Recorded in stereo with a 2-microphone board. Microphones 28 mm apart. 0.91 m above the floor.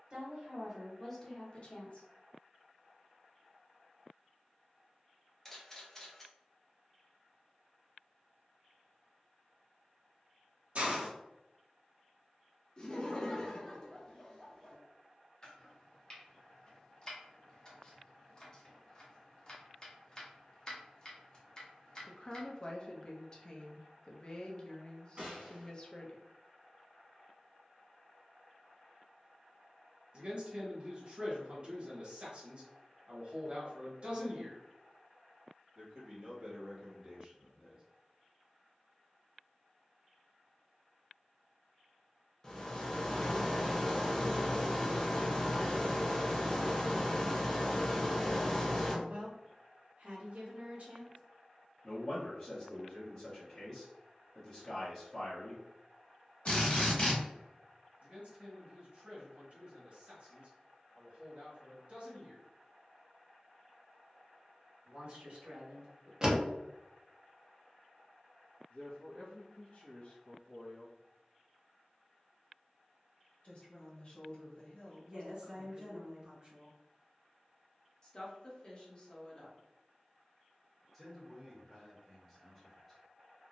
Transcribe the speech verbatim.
Dolly, however, was to have the chance. The crown of life had been tamed, the vague yearnings to misread. Against him and his treasure hunters and assassins, I will hold out for a dozen years. There could be no better recommendation than this. Well, had he given her a chance? No wonder, says the wizard in such a case, that the sky is fiery. Against him and his treasure hunters and assassins, I will hold out for a dozen years. Monstrous dragon. Therefore every creature is corporeal. Just round the shoulder of the hill. Yes, I am generally punctual. Stuff the fish and sew it up. Send away bad things out of it.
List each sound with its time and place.
0.1 s a woman speaking: 40° right (ahead or behind), 1.1 m; by 2.1 s 55° left (ahead or behind), 1.1 m
5.5 s a camera shutter: 10° left (ahead or behind), 0.8 m
10.8 s a hiss: 50° right (ahead or behind), 0.8 m
12.8 s laughter: 25° left (ahead or behind), 0.7 m
15.4 s chopping: 25° left (ahead or behind), 0.8 m
22.1 s a woman speaking: 25° left (ahead or behind), 0.5 m
25.2 s a gunshot: 55° right (ahead or behind), 1.6 m
30.1 s a man speaking: 45° right (ahead or behind), 1.3 m
35.8 s a man speaking: 45° right (ahead or behind), 1.6 m
42.4 s a rattle: 20° left (ahead or behind), 0.6 m
49.1 s a woman speaking: 60° right (ahead or behind), 1.0 m
51.8 s a man speaking: 15° left (ahead or behind), 0.9 m
56.5 s a drill: 40° left (ahead or behind), 1.1 m
58.0 s a man speaking: 55° right (ahead or behind), 1.5 m
64.8 s a man speaking: 55° right (ahead or behind), 1.1 m
66.2 s a door slam: 25° right (ahead or behind), 0.5 m
68.7 s a man speaking: 50° left (ahead or behind), 1.4 m
73.4 s a woman speaking: 40° left (ahead or behind), 1.0 m
75.0 s a woman speaking: 35° right (ahead or behind), 1.2 m
78.0 s a woman speaking: 30° left (ahead or behind), 1.0 m
80.9 s a man speaking: centre (ahead or behind), 1.0 m